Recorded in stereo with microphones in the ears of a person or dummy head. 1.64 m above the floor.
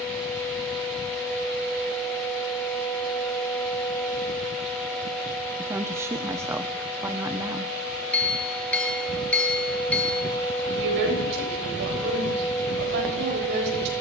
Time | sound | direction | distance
5.6 | a woman speaking | 15° right (ahead or behind) | 1.0 m
8.1 | a clink | 10° left (ahead or behind) | 3.5 m
10.8 | a woman speaking | 65° right (ahead or behind) | 8 m